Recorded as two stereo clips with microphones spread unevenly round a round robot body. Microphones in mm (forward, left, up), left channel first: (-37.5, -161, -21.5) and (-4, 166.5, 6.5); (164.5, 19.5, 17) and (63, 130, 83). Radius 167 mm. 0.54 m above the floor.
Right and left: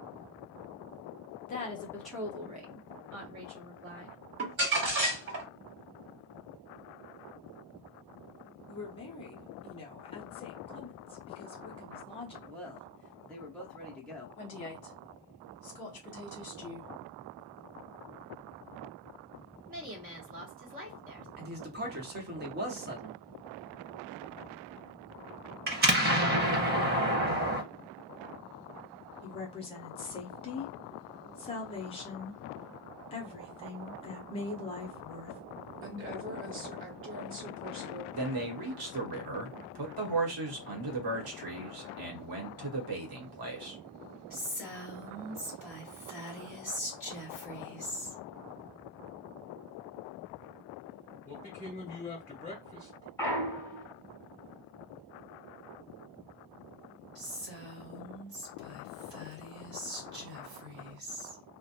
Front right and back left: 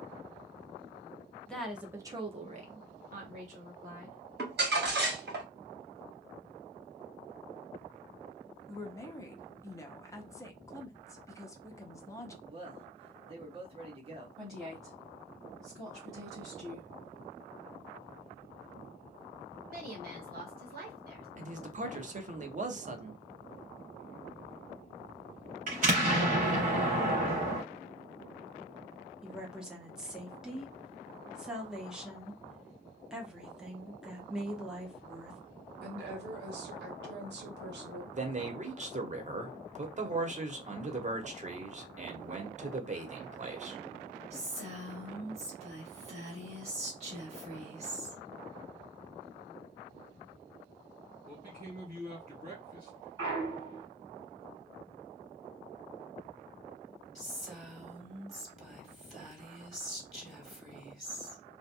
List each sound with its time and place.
1.5 s a woman speaking: 70° right, 0.7 m; by 4.2 s 115° left, 1.2 m
4.4 s crumpling: 130° left, 1.9 m
8.7 s a woman speaking: 35° right, 0.8 m
12.5 s a man speaking: 165° right, 0.6 m
14.4 s a woman speaking: 140° right, 1.0 m
19.7 s a woman speaking: 140° left, 0.8 m
21.4 s a man speaking: 105° left, 0.7 m
25.7 s an explosion: 140° left, 0.6 m
29.2 s a woman speaking: 80° right, 0.7 m
35.8 s a woman speaking: 135° left, 1.1 m
38.1 s a man speaking: 75° left, 1.1 m
44.3 s a woman speaking: 175° left, 1.3 m
51.2 s a man speaking: 160° right, 1.3 m
53.2 s a clunk: straight behind, 1.3 m
57.1 s a woman speaking: 25° left, 1.7 m